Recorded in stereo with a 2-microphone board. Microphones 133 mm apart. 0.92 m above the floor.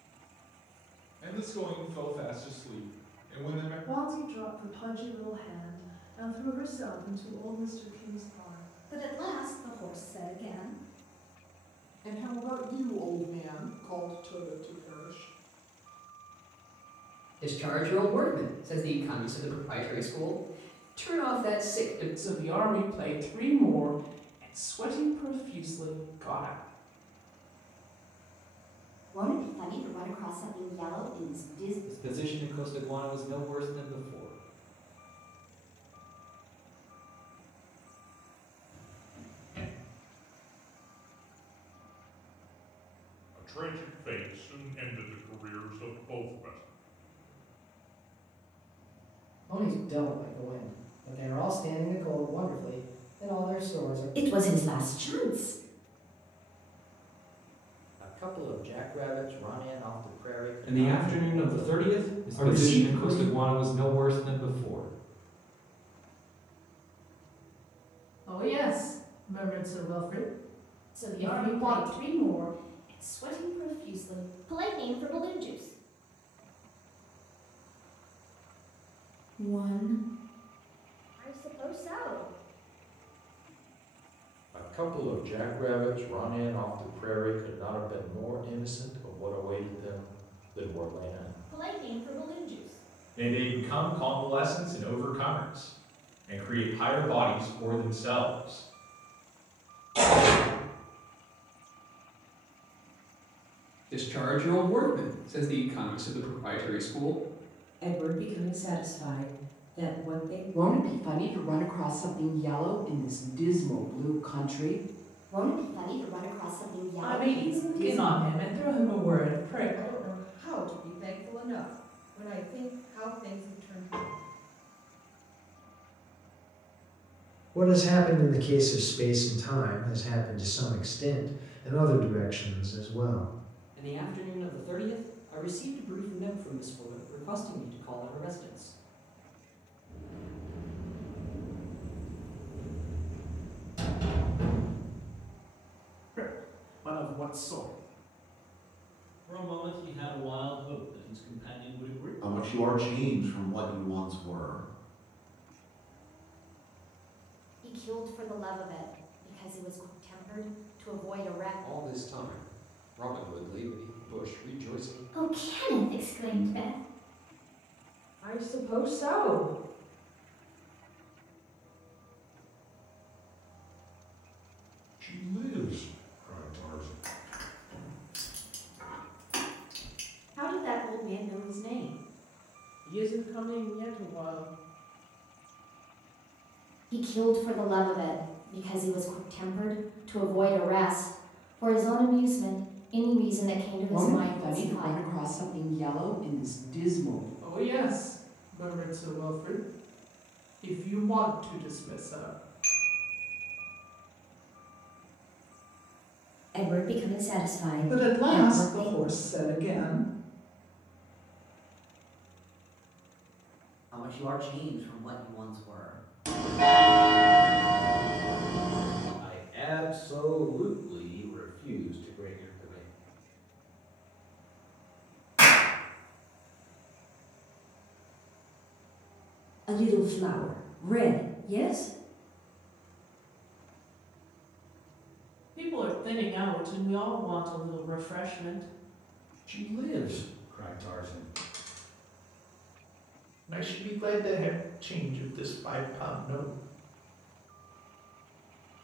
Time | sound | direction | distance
1.2 | a man speaking | 30° left (ahead or behind) | 0.9 m
3.9 | a woman speaking | 30° left (ahead or behind) | 1.3 m
8.9 | a woman speaking | 30° left (ahead or behind) | 0.7 m
12.0 | a woman speaking | 40° left (ahead or behind) | 0.9 m
17.4 | a man speaking | 25° left (ahead or behind) | 1.7 m
22.2 | a woman speaking | 20° right (ahead or behind) | 0.8 m
29.1 | a woman speaking | 40° left (ahead or behind) | 1.1 m
31.9 | a man speaking | 55° right (ahead or behind) | 0.5 m
38.7 | a drawer | 5° left (ahead or behind) | 1.3 m
43.4 | a man speaking | centre (ahead or behind) | 0.6 m
49.5 | a man speaking | 60° left (ahead or behind) | 1.0 m
54.1 | a woman speaking | 10° left (ahead or behind) | 0.8 m
58.0 | a man speaking | 50° right (ahead or behind) | 0.6 m
60.7 | a man speaking | 55° left (ahead or behind) | 1.1 m
62.3 | a man speaking | 10° right (ahead or behind) | 0.8 m
68.3 | a woman speaking | 20° left (ahead or behind) | 1.8 m
71.0 | a woman speaking | 65° left (ahead or behind) | 1.1 m
74.5 | a woman speaking | 40° right (ahead or behind) | 0.6 m
79.4 | a woman speaking | 15° left (ahead or behind) | 0.7 m
81.2 | a woman speaking | 5° right (ahead or behind) | 0.6 m
84.5 | a man speaking | 45° right (ahead or behind) | 0.7 m
91.5 | a woman speaking | 25° left (ahead or behind) | 1.7 m
93.2 | a man speaking | 25° right (ahead or behind) | 1.6 m
100.0 | tearing paper | 45° right (ahead or behind) | 0.6 m
103.9 | a man speaking | centre (ahead or behind) | 1.3 m
107.8 | a woman speaking | 35° left (ahead or behind) | 1.5 m
110.5 | a woman speaking | 10° left (ahead or behind) | 1.2 m
115.3 | a woman speaking | 45° right (ahead or behind) | 0.9 m
117.0 | a woman speaking | 20° right (ahead or behind) | 1.3 m
119.8 | a woman speaking | centre (ahead or behind) | 1.4 m
123.9 | a piano | 5° left (ahead or behind) | 1.1 m
127.5 | a man speaking | 5° left (ahead or behind) | 0.6 m
133.8 | a man speaking | 50° left (ahead or behind) | 0.7 m
139.9 | a sliding door | 30° right (ahead or behind) | 1.6 m
146.2 | a man speaking | 15° right (ahead or behind) | 1.0 m
149.3 | a man speaking | 25° right (ahead or behind) | 1.6 m
152.2 | a man speaking | 35° left (ahead or behind) | 1.1 m
157.6 | a woman speaking | 10° right (ahead or behind) | 0.6 m
161.6 | a man speaking | 40° right (ahead or behind) | 0.6 m
165.1 | a woman speaking | 60° left (ahead or behind) | 1.1 m
168.2 | a woman speaking | 45° left (ahead or behind) | 1.2 m
175.0 | a man speaking | 10° right (ahead or behind) | 1.4 m
177.0 | crushing | 15° right (ahead or behind) | 0.8 m
180.4 | a woman speaking | 15° left (ahead or behind) | 1.6 m
182.9 | a woman speaking | 35° left (ahead or behind) | 0.6 m
186.9 | a woman speaking | 45° left (ahead or behind) | 0.8 m
193.9 | a woman speaking | centre (ahead or behind) | 1.2 m
197.4 | a woman speaking | 50° right (ahead or behind) | 0.7 m
202.6 | a chime | 10° left (ahead or behind) | 0.7 m
206.5 | a woman speaking | centre (ahead or behind) | 1.1 m
207.9 | a woman speaking | 60° left (ahead or behind) | 0.9 m
213.9 | a man speaking | 20° right (ahead or behind) | 1.5 m
216.2 | a bell | 70° right (ahead or behind) | 0.7 m
219.2 | a man speaking | 40° left (ahead or behind) | 0.6 m
225.4 | a clap | 20° left (ahead or behind) | 1.6 m
229.7 | a woman speaking | 30° left (ahead or behind) | 0.7 m
235.6 | a woman speaking | 35° right (ahead or behind) | 0.9 m
239.5 | a man speaking | 30° right (ahead or behind) | 1.6 m
241.3 | a dropped coin | 25° right (ahead or behind) | 0.7 m
243.5 | a man speaking | 45° right (ahead or behind) | 0.7 m